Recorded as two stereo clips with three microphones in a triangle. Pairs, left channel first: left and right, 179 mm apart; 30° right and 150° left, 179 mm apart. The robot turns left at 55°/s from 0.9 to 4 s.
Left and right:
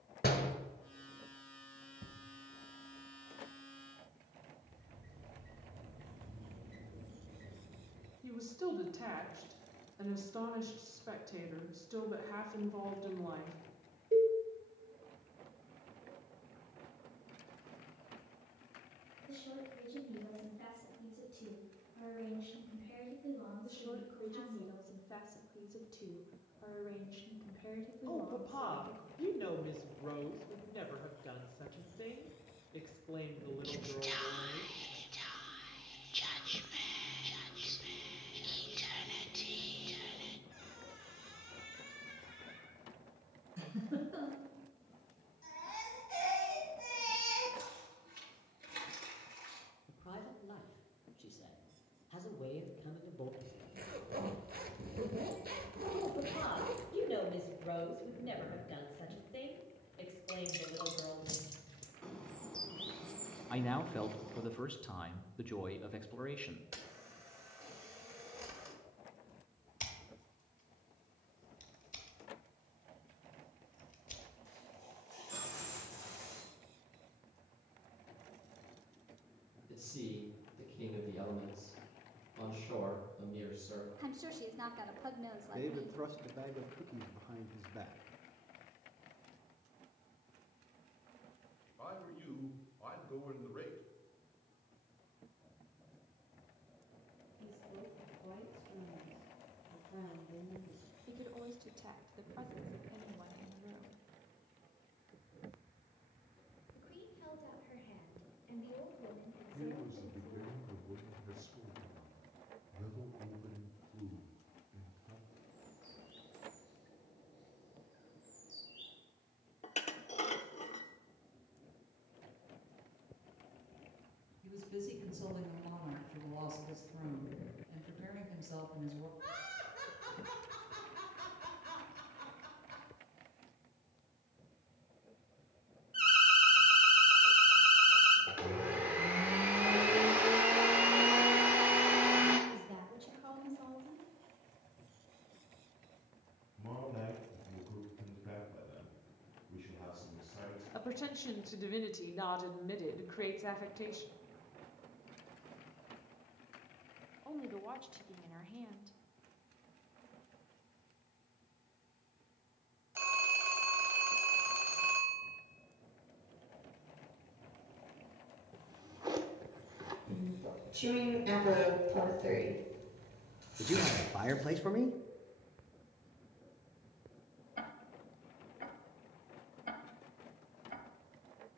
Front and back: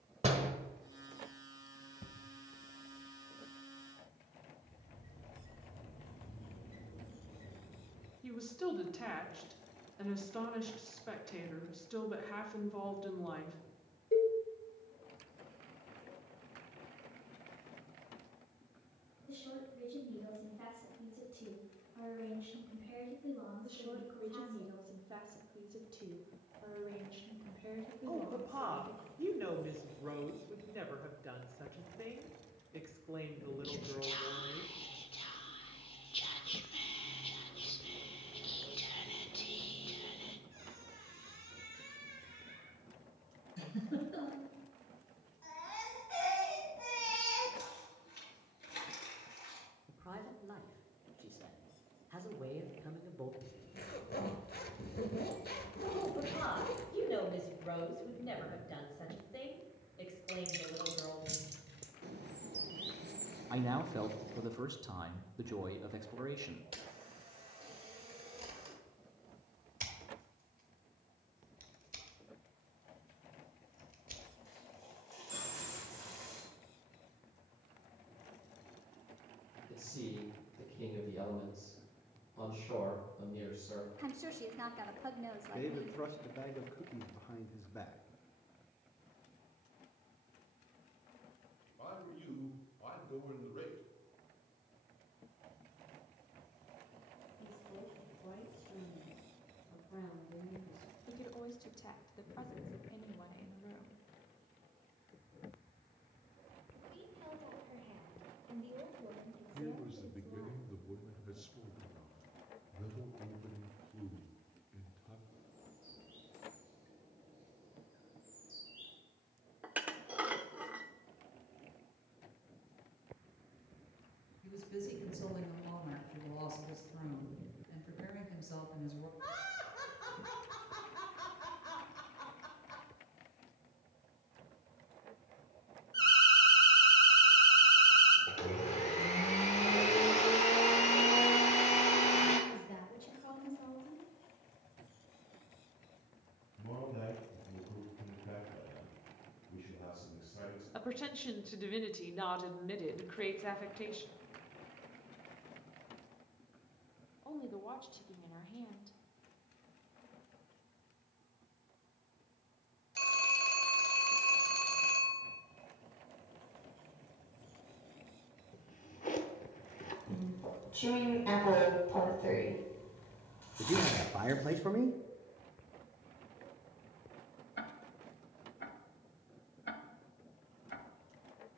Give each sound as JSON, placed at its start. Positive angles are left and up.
{"t": 0.2, "sound": "a door slam", "azimuth_deg": 105, "distance_m": 1.4}
{"t": 2.0, "sound": "an explosion", "azimuth_deg": -70, "distance_m": 1.0}
{"t": 4.6, "sound": "a sliding door", "azimuth_deg": -80, "distance_m": 1.2}
{"t": 8.2, "sound": "a woman speaking", "azimuth_deg": -115, "distance_m": 1.3}
{"t": 14.1, "sound": "a cowbell", "azimuth_deg": -55, "distance_m": 1.4}
{"t": 19.3, "sound": "a woman speaking", "azimuth_deg": 70, "distance_m": 4.0}
{"t": 23.6, "sound": "a woman speaking", "azimuth_deg": 130, "distance_m": 1.0}
{"t": 28.1, "sound": "a woman speaking", "azimuth_deg": 100, "distance_m": 1.2}
{"t": 33.6, "sound": "whispering", "azimuth_deg": 0, "distance_m": 0.9}
{"t": 40.5, "sound": "a squeak", "azimuth_deg": 0, "distance_m": 4.5}
{"t": 43.6, "sound": "a giggle", "azimuth_deg": -15, "distance_m": 3.0}
{"t": 45.4, "sound": "a baby crying", "azimuth_deg": 50, "distance_m": 3.5}
{"t": 47.6, "sound": "knocking", "azimuth_deg": -55, "distance_m": 3.5}
{"t": 49.9, "sound": "a man speaking", "azimuth_deg": 80, "distance_m": 1.4}
{"t": 53.4, "sound": "a zipper", "azimuth_deg": -60, "distance_m": 0.9}
{"t": 55.9, "sound": "a woman speaking", "azimuth_deg": 35, "distance_m": 2.5}
{"t": 60.3, "sound": "dripping", "azimuth_deg": 155, "distance_m": 0.8}
{"t": 62.0, "sound": "a bird", "azimuth_deg": 175, "distance_m": 0.9}
{"t": 63.5, "sound": "a man speaking", "azimuth_deg": 160, "distance_m": 0.7}
{"t": 66.7, "sound": "a camera shutter", "azimuth_deg": -160, "distance_m": 2.5}
{"t": 69.8, "sound": "scissors", "azimuth_deg": 120, "distance_m": 1.4}
{"t": 74.5, "sound": "a dropped coin", "azimuth_deg": 40, "distance_m": 5.0}
{"t": 79.7, "sound": "a man speaking", "azimuth_deg": 40, "distance_m": 4.5}
{"t": 84.0, "sound": "a woman speaking", "azimuth_deg": -145, "distance_m": 0.9}
{"t": 85.5, "sound": "a man speaking", "azimuth_deg": -70, "distance_m": 0.8}
{"t": 91.7, "sound": "a man speaking", "azimuth_deg": 10, "distance_m": 1.9}
{"t": 97.4, "sound": "a woman speaking", "azimuth_deg": 40, "distance_m": 3.0}
{"t": 101.1, "sound": "a woman speaking", "azimuth_deg": -65, "distance_m": 0.9}
{"t": 106.8, "sound": "a woman speaking", "azimuth_deg": 100, "distance_m": 1.6}
{"t": 109.5, "sound": "a man speaking", "azimuth_deg": -130, "distance_m": 1.2}
{"t": 115.3, "sound": "a bird", "azimuth_deg": 75, "distance_m": 4.0}
{"t": 119.6, "sound": "dishes clattering", "azimuth_deg": 75, "distance_m": 0.6}
{"t": 124.4, "sound": "a woman speaking", "azimuth_deg": -45, "distance_m": 3.0}
{"t": 129.2, "sound": "laughter", "azimuth_deg": -95, "distance_m": 2.5}
{"t": 135.9, "sound": "an alarm", "azimuth_deg": -90, "distance_m": 2.0}
{"t": 138.3, "sound": "a blender", "azimuth_deg": -15, "distance_m": 1.4}
{"t": 142.5, "sound": "a woman speaking", "azimuth_deg": -40, "distance_m": 1.5}
{"t": 146.6, "sound": "a man speaking", "azimuth_deg": 0, "distance_m": 3.0}
{"t": 150.7, "sound": "a woman speaking", "azimuth_deg": 45, "distance_m": 0.8}
{"t": 157.2, "sound": "a woman speaking", "azimuth_deg": -15, "distance_m": 0.8}
{"t": 162.9, "sound": "a phone ringing", "azimuth_deg": -15, "distance_m": 1.4}
{"t": 168.5, "sound": "a drawer", "azimuth_deg": -30, "distance_m": 0.7}
{"t": 170.1, "sound": "chewing", "azimuth_deg": -110, "distance_m": 2.5}
{"t": 173.6, "sound": "a man speaking", "azimuth_deg": -170, "distance_m": 0.8}
{"t": 177.6, "sound": "ticking", "azimuth_deg": -45, "distance_m": 0.8}